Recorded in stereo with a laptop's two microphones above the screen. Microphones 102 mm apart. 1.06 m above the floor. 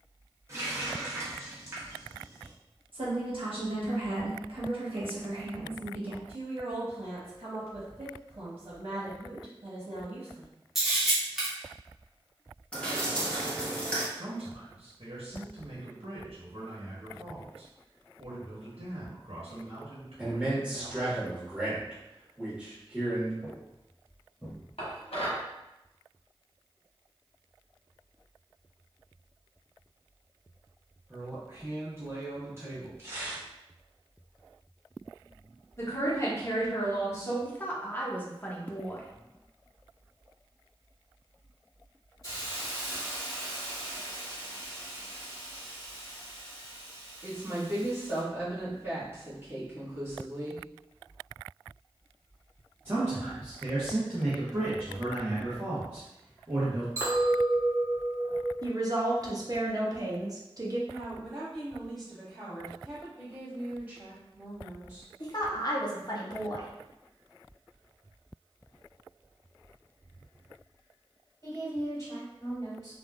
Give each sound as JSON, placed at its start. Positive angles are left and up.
{"t": 0.5, "sound": "a running tap", "side_deg": -30, "distance_m": 0.8}
{"t": 2.9, "sound": "a woman speaking", "side_deg": -65, "distance_m": 1.0}
{"t": 6.3, "sound": "a woman speaking", "side_deg": -70, "distance_m": 1.1}
{"t": 10.8, "sound": "a camera shutter", "side_deg": 0, "distance_m": 1.0}
{"t": 12.7, "sound": "dripping", "side_deg": 10, "distance_m": 1.1}
{"t": 14.1, "sound": "a man speaking", "side_deg": -75, "distance_m": 0.9}
{"t": 20.2, "sound": "a man speaking", "side_deg": -10, "distance_m": 1.0}
{"t": 23.4, "sound": "footsteps", "side_deg": -35, "distance_m": 1.3}
{"t": 24.8, "sound": "dishes clattering", "side_deg": 75, "distance_m": 1.0}
{"t": 31.1, "sound": "a man speaking", "side_deg": -25, "distance_m": 1.0}
{"t": 33.0, "sound": "tearing paper", "side_deg": -30, "distance_m": 1.0}
{"t": 35.8, "sound": "a woman speaking", "side_deg": 30, "distance_m": 1.2}
{"t": 37.5, "sound": "a woman speaking", "side_deg": 20, "distance_m": 0.8}
{"t": 42.2, "sound": "a hiss", "side_deg": 35, "distance_m": 1.3}
{"t": 47.2, "sound": "a woman speaking", "side_deg": -25, "distance_m": 1.5}
{"t": 52.9, "sound": "a man speaking", "side_deg": -20, "distance_m": 0.7}
{"t": 57.0, "sound": "a clink", "side_deg": -30, "distance_m": 1.7}
{"t": 58.6, "sound": "a woman speaking", "side_deg": -40, "distance_m": 0.7}
{"t": 60.9, "sound": "a woman speaking", "side_deg": 0, "distance_m": 1.5}
{"t": 63.2, "sound": "a woman speaking", "side_deg": -15, "distance_m": 1.8}
{"t": 65.2, "sound": "a woman speaking", "side_deg": 45, "distance_m": 0.7}
{"t": 71.4, "sound": "a woman speaking", "side_deg": 30, "distance_m": 1.8}